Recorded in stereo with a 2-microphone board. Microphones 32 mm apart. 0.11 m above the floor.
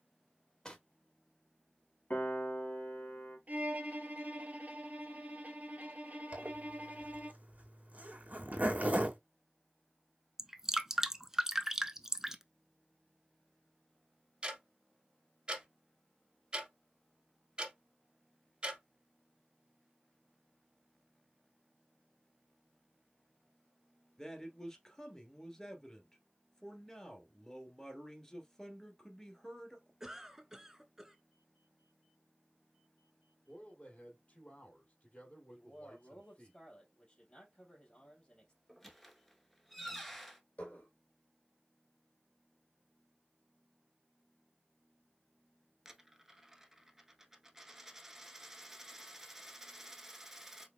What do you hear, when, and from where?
0.7 s footsteps: 25° left (ahead or behind), 1.4 m
2.1 s a piano: 60° left (ahead or behind), 1.3 m
3.5 s a violin: 55° right (ahead or behind), 1.1 m
6.3 s a zipper: 50° right (ahead or behind), 1.5 m
10.4 s dripping: 15° right (ahead or behind), 0.5 m
14.4 s ticking: 30° right (ahead or behind), 1.9 m
24.2 s a man speaking: 20° left (ahead or behind), 1.6 m
30.0 s a cough: 10° right (ahead or behind), 1.2 m
33.5 s a man speaking: 45° left (ahead or behind), 3 m
35.5 s a man speaking: 35° left (ahead or behind), 2.5 m
38.7 s a squeak: 10° left (ahead or behind), 0.9 m
40.6 s dishes clattering: 50° left (ahead or behind), 3 m
45.9 s a dropped coin: 10° right (ahead or behind), 0.6 m